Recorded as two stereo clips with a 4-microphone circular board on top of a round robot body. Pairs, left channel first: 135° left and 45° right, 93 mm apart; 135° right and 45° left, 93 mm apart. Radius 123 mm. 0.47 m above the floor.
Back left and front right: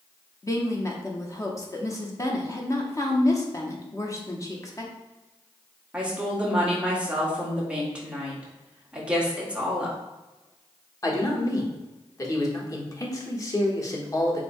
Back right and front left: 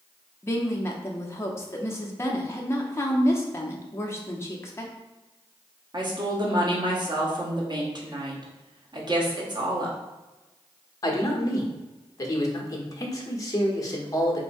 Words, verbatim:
Bingley met them with hopes that Missus Bennet had not found Miss Bennet worse than she expected. "I stole the money myself from the bank tonight. I guess it's all up." "I do not mean that he was not intensely serious in all that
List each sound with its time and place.
0.4 s a woman speaking: 175° left, 0.9 m
5.9 s a woman speaking: 30° left, 1.5 m
11.0 s a man speaking: straight behind, 1.3 m